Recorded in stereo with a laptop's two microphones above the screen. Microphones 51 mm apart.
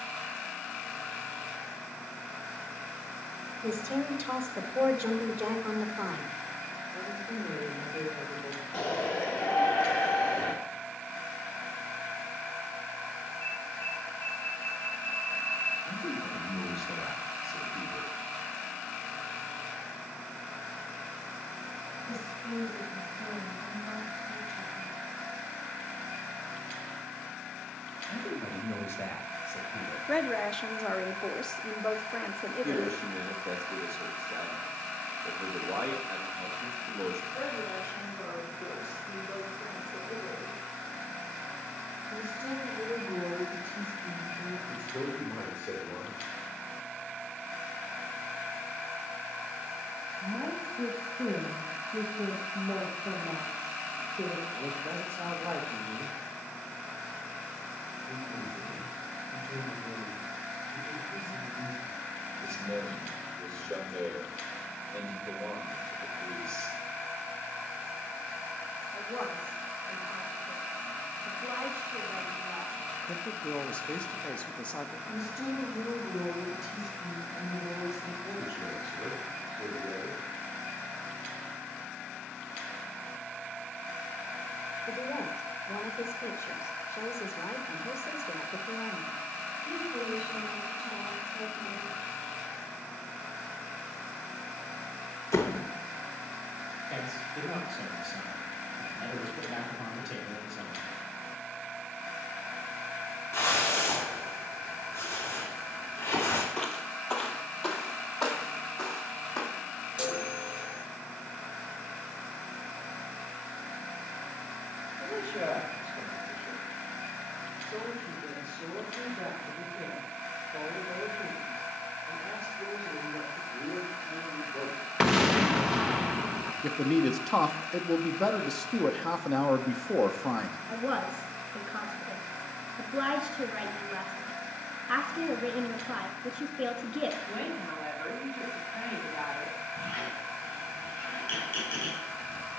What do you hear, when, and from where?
3.6 s a woman speaking: 45° right (ahead or behind), 1.3 m
6.9 s a woman speaking: 30° left (ahead or behind), 3 m
8.7 s a shout: 30° left (ahead or behind), 2.0 m
13.4 s an alarm: 40° left (ahead or behind), 6.5 m
15.8 s a man speaking: 5° right (ahead or behind), 1.9 m
22.1 s a woman speaking: 85° right, 4.5 m
28.1 s a man speaking: 50° left (ahead or behind), 1.5 m
30.1 s a woman speaking: 15° left (ahead or behind), 0.5 m
32.6 s a man speaking: 70° right (ahead or behind), 1.3 m
37.3 s a woman speaking: 55° left (ahead or behind), 3 m
42.1 s a woman speaking: 45° right (ahead or behind), 3 m
44.7 s a man speaking: 30° left (ahead or behind), 3.5 m
50.2 s a woman speaking: 20° right (ahead or behind), 1.2 m
54.5 s a man speaking: 55° right (ahead or behind), 1.8 m
58.1 s a man speaking: 65° right (ahead or behind), 5 m
62.4 s a man speaking: 75° right (ahead or behind), 4.5 m
68.9 s a woman speaking: 55° right (ahead or behind), 1.8 m
73.0 s a woman speaking: 20° left (ahead or behind), 0.5 m
75.1 s a woman speaking: 10° right (ahead or behind), 3 m
78.2 s a man speaking: centre (ahead or behind), 6.5 m
84.9 s a woman speaking: 60° left (ahead or behind), 0.9 m
89.7 s a woman speaking: centre (ahead or behind), 4 m
95.3 s a door slam: 70° left (ahead or behind), 0.7 m
96.9 s a man speaking: 5° right (ahead or behind), 2.5 m
103.3 s a whoosh: 55° left (ahead or behind), 2.5 m
106.6 s footsteps: 15° left (ahead or behind), 1.3 m; by 109.5 s 10° left (ahead or behind), 2.5 m
110.0 s a chime: 25° right (ahead or behind), 0.5 m
115.0 s a man speaking: 30° right (ahead or behind), 2.5 m
117.6 s a woman speaking: 55° right (ahead or behind), 3.5 m
123.5 s a man speaking: 15° left (ahead or behind), 3 m
125.0 s an explosion: 10° right (ahead or behind), 0.6 m
126.6 s a man speaking: 5° left (ahead or behind), 0.6 m
130.7 s a woman speaking: 25° right (ahead or behind), 1.9 m
137.3 s a woman speaking: 20° left (ahead or behind), 2.5 m
139.8 s a squeak: 40° left (ahead or behind), 5.5 m